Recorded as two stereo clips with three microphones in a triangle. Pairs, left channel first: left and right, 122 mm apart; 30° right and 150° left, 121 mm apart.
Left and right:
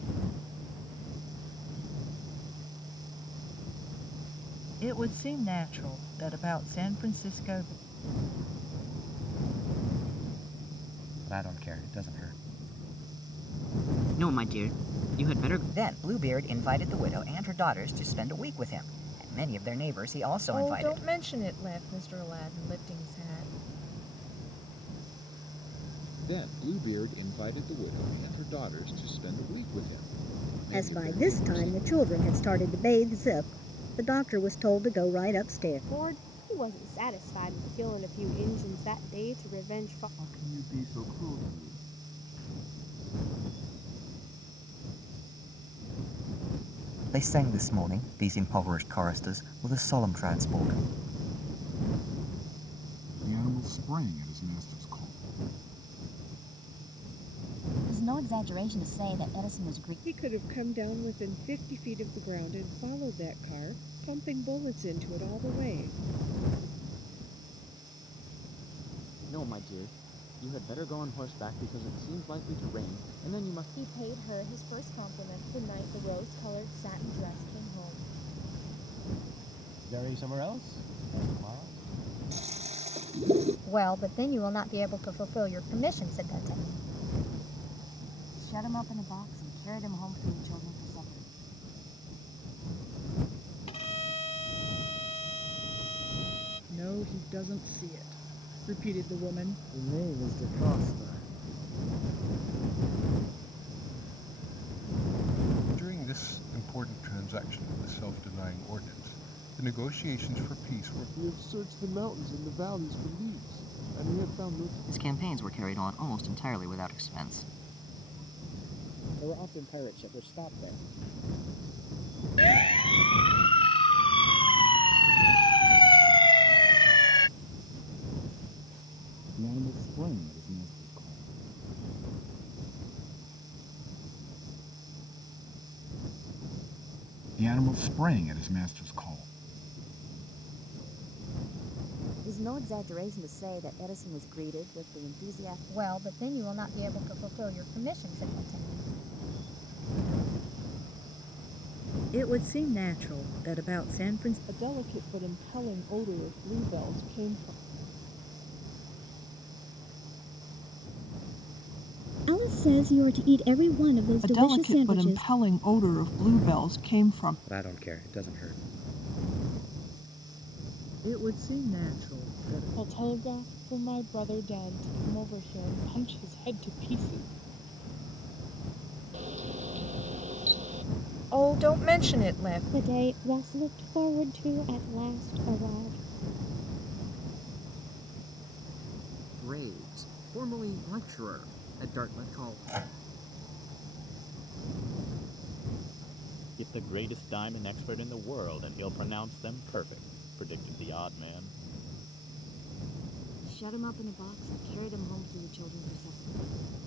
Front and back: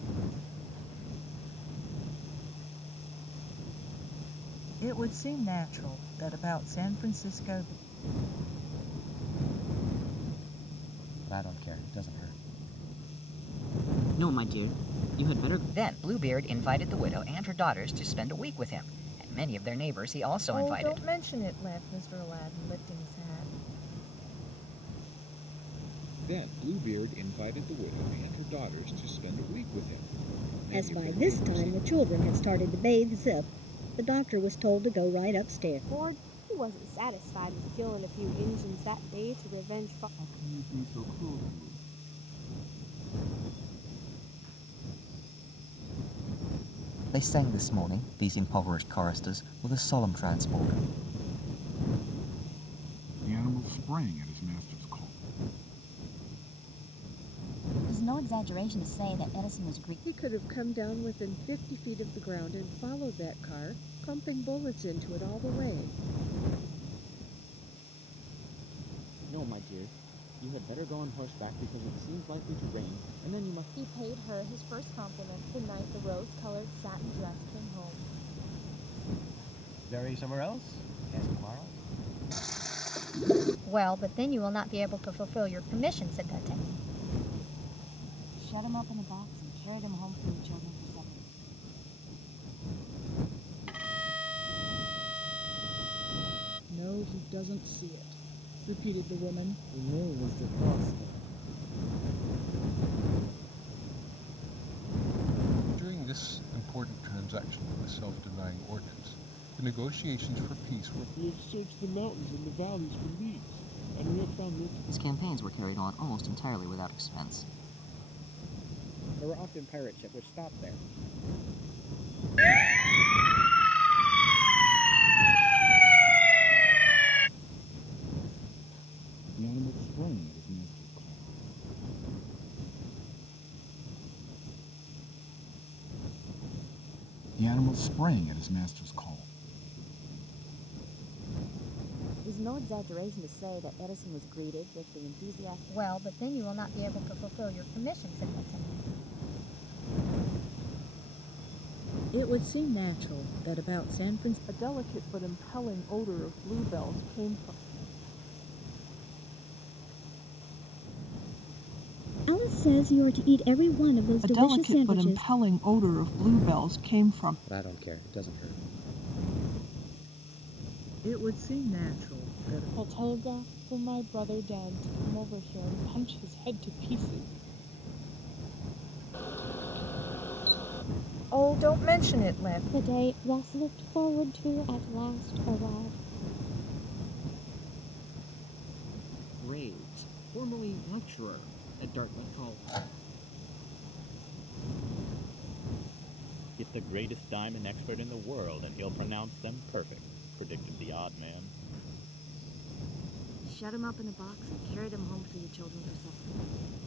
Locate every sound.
4.8 s a woman speaking: 20° left
11.3 s a man speaking: 15° right
14.2 s a man speaking: 10° left
15.7 s a man speaking: 135° right
20.5 s a woman speaking: 5° left
26.2 s a man speaking: 130° left
30.7 s a woman speaking: 160° left
35.9 s a woman speaking: 115° left
40.2 s a man speaking: 170° right
47.1 s a man speaking: 35° right
53.2 s a man speaking: 135° right
57.9 s a woman speaking: 55° right
60.0 s a woman speaking: 85° right
69.3 s a man speaking: 140° left
73.8 s a woman speaking: 100° left
79.8 s a man speaking: 110° right
82.3 s a toilet flushing: 115° right
83.7 s a woman speaking: 70° left
88.3 s a woman speaking: 140° left
93.7 s a violin: 70° left
96.7 s a woman speaking: 170° right
99.7 s a man speaking: 175° left
105.8 s a man speaking: 140° left
111.2 s a man speaking: 30° right
114.9 s a man speaking: 10° left
119.2 s a man speaking: 45° left
122.4 s a siren: 50° left; by 127.3 s 45° left
129.4 s a man speaking: 30° right
137.4 s a man speaking: 15° right
142.2 s a woman speaking: 155° right
145.7 s a woman speaking: 60° right
152.1 s a woman speaking: 15° left
154.5 s a woman speaking: 100° right
162.3 s a woman speaking: 60° right
164.2 s a woman speaking: 120° left
167.5 s a man speaking: 15° left
171.0 s a woman speaking: 145° right
172.8 s a woman speaking: 115° left
179.1 s a camera shutter: 105° right
181.3 s a woman speaking: 10° right
182.7 s a woman speaking: 75° right
189.4 s a man speaking: 30° right
192.7 s a microwave: 35° right
196.6 s a man speaking: 130° left
203.4 s a woman speaking: 60° left